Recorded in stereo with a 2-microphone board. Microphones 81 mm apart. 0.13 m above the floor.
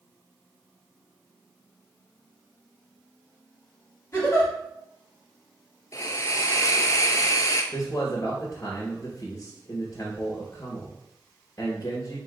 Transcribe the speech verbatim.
This was about the time of the feast in the temple of Kamo, and Genji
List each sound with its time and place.
4.1 s a giggle: 30° left (ahead or behind), 1.9 m
5.9 s a hiss: 45° left (ahead or behind), 0.7 m
7.7 s a man speaking: 40° left (ahead or behind), 1.3 m